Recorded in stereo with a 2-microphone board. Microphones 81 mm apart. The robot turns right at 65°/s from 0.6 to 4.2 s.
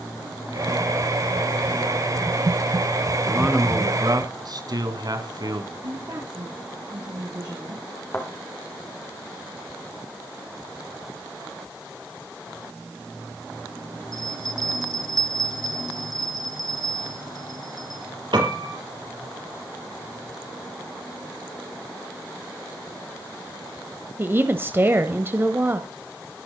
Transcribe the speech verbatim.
Bottom of the cup still half filled. He even stared into the wok.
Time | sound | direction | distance
3.2 | a man speaking | straight behind | 2.5 m
5.8 | a woman speaking | 45° right (ahead or behind) | 6.5 m
8.1 | a thud | 25° left (ahead or behind) | 4.5 m
14.1 | a bell | 45° right (ahead or behind) | 2.5 m
18.3 | a piano | 70° right (ahead or behind) | 4.5 m
24.2 | a woman speaking | 30° right (ahead or behind) | 1.3 m